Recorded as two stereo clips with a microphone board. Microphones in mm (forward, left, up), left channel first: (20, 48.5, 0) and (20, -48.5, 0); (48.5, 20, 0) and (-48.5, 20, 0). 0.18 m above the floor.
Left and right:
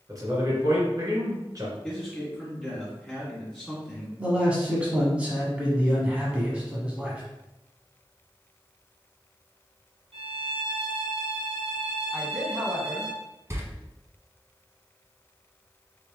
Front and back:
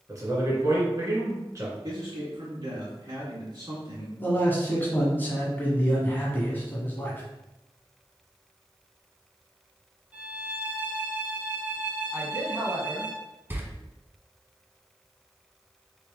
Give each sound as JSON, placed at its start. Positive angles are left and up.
{"t": 0.1, "sound": "a man speaking", "azimuth_deg": -130, "distance_m": 2.5}
{"t": 1.8, "sound": "a man speaking", "azimuth_deg": 170, "distance_m": 2.0}
{"t": 4.2, "sound": "a man speaking", "azimuth_deg": -30, "distance_m": 1.3}
{"t": 10.1, "sound": "a violin", "azimuth_deg": -105, "distance_m": 1.3}
{"t": 12.1, "sound": "a man speaking", "azimuth_deg": -165, "distance_m": 1.3}
{"t": 13.5, "sound": "a door slam", "azimuth_deg": -125, "distance_m": 0.8}